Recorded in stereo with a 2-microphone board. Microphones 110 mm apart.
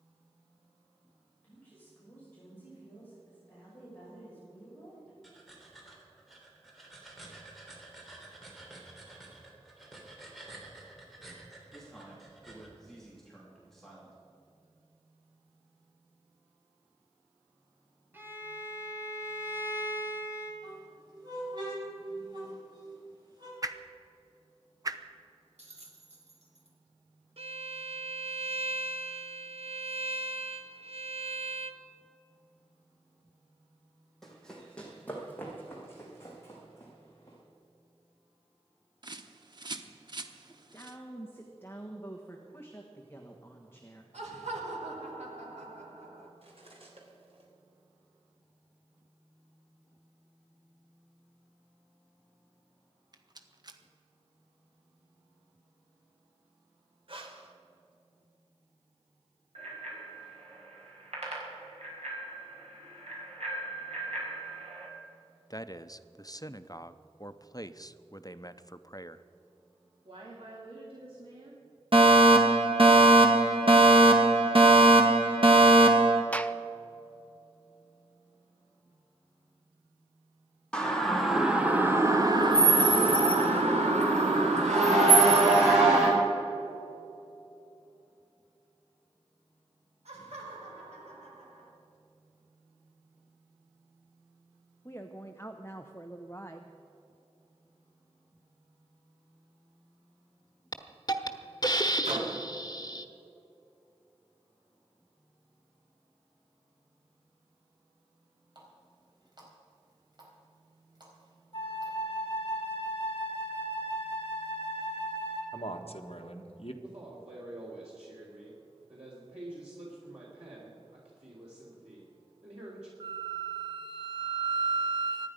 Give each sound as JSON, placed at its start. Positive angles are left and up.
{"t": 1.4, "sound": "a woman speaking", "side_deg": 15, "distance_m": 6.5}
{"t": 5.2, "sound": "breathing", "side_deg": 0, "distance_m": 3.5}
{"t": 11.7, "sound": "a man speaking", "side_deg": 5, "distance_m": 3.0}
{"t": 18.1, "sound": "a violin", "side_deg": -20, "distance_m": 2.5}
{"t": 20.6, "sound": "a squeak", "side_deg": -40, "distance_m": 6.5}
{"t": 23.6, "sound": "a whoosh", "side_deg": -30, "distance_m": 0.8}
{"t": 25.6, "sound": "a bell", "side_deg": -75, "distance_m": 2.5}
{"t": 27.4, "sound": "a violin", "side_deg": -65, "distance_m": 0.9}
{"t": 34.2, "sound": "running footsteps", "side_deg": 5, "distance_m": 3.0}
{"t": 39.0, "sound": "a bird", "side_deg": -40, "distance_m": 1.0}
{"t": 40.5, "sound": "a woman speaking", "side_deg": 20, "distance_m": 1.5}
{"t": 44.1, "sound": "laughter", "side_deg": -85, "distance_m": 3.5}
{"t": 46.4, "sound": "cutlery clinking", "side_deg": -60, "distance_m": 3.5}
{"t": 53.1, "sound": "a rattle", "side_deg": -40, "distance_m": 1.0}
{"t": 57.1, "sound": "breathing", "side_deg": -55, "distance_m": 1.8}
{"t": 59.5, "sound": "a bicycle bell", "side_deg": -75, "distance_m": 5.0}
{"t": 65.5, "sound": "a man speaking", "side_deg": 35, "distance_m": 0.5}
{"t": 70.0, "sound": "a woman speaking", "side_deg": -55, "distance_m": 2.5}
{"t": 71.9, "sound": "a fire alarm", "side_deg": -55, "distance_m": 1.7}
{"t": 76.3, "sound": "a gunshot", "side_deg": 10, "distance_m": 0.6}
{"t": 80.7, "sound": "a siren", "side_deg": 10, "distance_m": 2.5}
{"t": 90.0, "sound": "laughter", "side_deg": -75, "distance_m": 5.0}
{"t": 94.8, "sound": "a woman speaking", "side_deg": 25, "distance_m": 0.7}
{"t": 100.7, "sound": "a hiss", "side_deg": 35, "distance_m": 1.0}
{"t": 102.0, "sound": "a microwave", "side_deg": -85, "distance_m": 2.5}
{"t": 108.5, "sound": "a running tap", "side_deg": -40, "distance_m": 4.0}
{"t": 111.5, "sound": "a flute", "side_deg": 55, "distance_m": 5.0}
{"t": 115.5, "sound": "a man speaking", "side_deg": 60, "distance_m": 1.4}
{"t": 116.8, "sound": "a man speaking", "side_deg": -70, "distance_m": 3.5}
{"t": 123.0, "sound": "a flute", "side_deg": -45, "distance_m": 1.0}